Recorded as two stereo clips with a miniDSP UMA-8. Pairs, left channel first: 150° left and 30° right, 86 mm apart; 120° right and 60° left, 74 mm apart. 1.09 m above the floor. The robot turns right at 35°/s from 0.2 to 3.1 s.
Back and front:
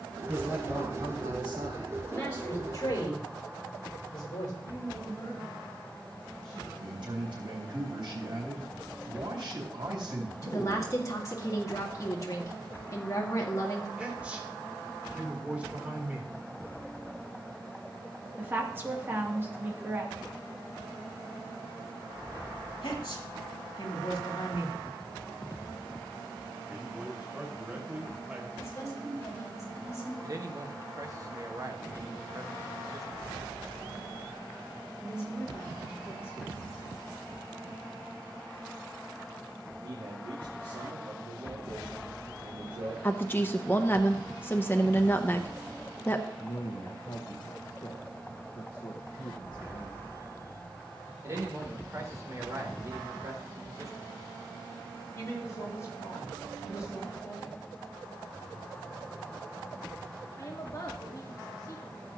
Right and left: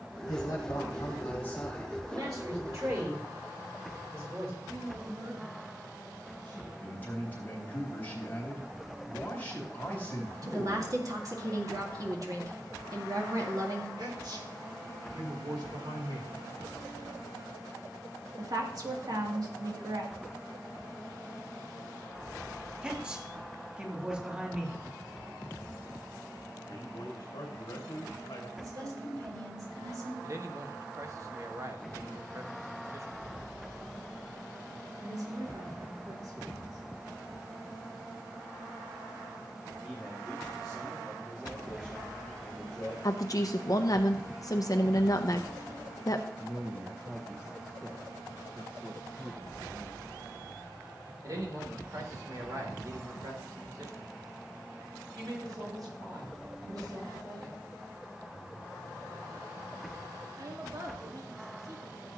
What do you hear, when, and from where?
0.3 s a man speaking: 100° right, 4.5 m; by 2.0 s 40° right, 4.5 m
2.1 s a man speaking: 75° left, 5 m; by 4.5 s 110° left, 5 m
4.6 s a woman speaking: 65° left, 5.5 m
6.8 s a man speaking: 55° right, 3.5 m
10.4 s a woman speaking: 95° left, 2.0 m
14.0 s a man speaking: 45° left, 3 m
18.4 s a woman speaking: 35° left, 2.5 m
22.8 s a man speaking: 130° left, 3 m
26.6 s a man speaking: 105° right, 1.9 m
28.6 s a woman speaking: 95° left, 4.5 m
30.2 s a man speaking: 15° left, 1.4 m
35.0 s a woman speaking: 90° left, 4.5 m
39.8 s a man speaking: 25° right, 2.5 m
43.0 s a woman speaking: 150° right, 0.7 m
46.4 s a man speaking: 135° left, 1.2 m
51.2 s a man speaking: 20° left, 3 m
55.1 s a woman speaking: 95° left, 6.5 m
60.4 s a woman speaking: 100° left, 1.5 m